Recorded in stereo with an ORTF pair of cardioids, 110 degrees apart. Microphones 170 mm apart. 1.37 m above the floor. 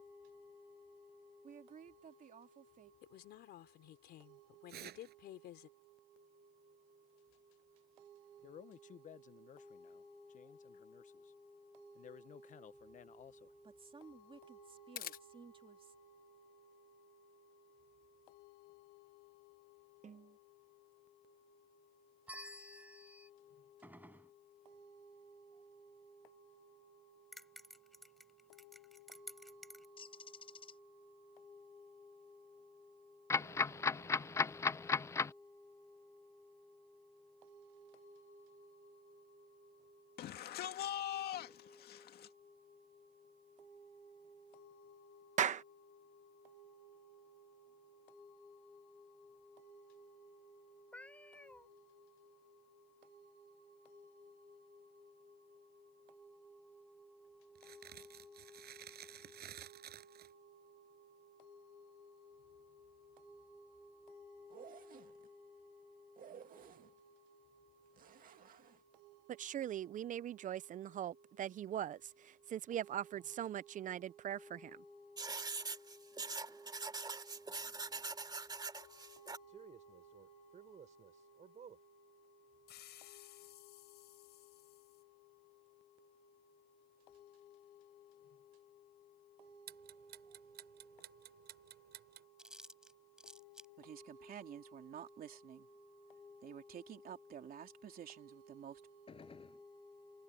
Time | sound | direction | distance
1.4 | a woman speaking | 45° right | ?
3.0 | a woman speaking | 70° left | ?
4.7 | tearing paper | 65° right | ?
8.4 | a man speaking | 45° left | ?
13.6 | a woman speaking | 30° right | ?
14.9 | a camera shutter | 55° left | ?
20.0 | a snare drum | 45° right | ?
22.3 | a bell | 10° right | ?
23.8 | a gunshot | 10° right | ?
27.3 | a bell | straight ahead | ?
30.0 | a bird | 30° left | ?
33.3 | ticking | 15° left | ?
40.2 | a shout | 65° left | ?
45.4 | a clap | 45° right | ?
50.9 | a cat meowing | 10° left | ?
57.5 | a crack | 65° right | ?
64.5 | a zipper | 50° right | ?
69.3 | a woman speaking | 45° right | ?
75.2 | writing | 25° right | ?
79.5 | a man speaking | 45° right | ?
82.7 | a hiss | 70° left | ?
89.7 | ticking | 70° right | ?
92.4 | chewing | 5° right | ?
93.8 | a woman speaking | 55° right | ?
99.1 | a gunshot | 30° left | ?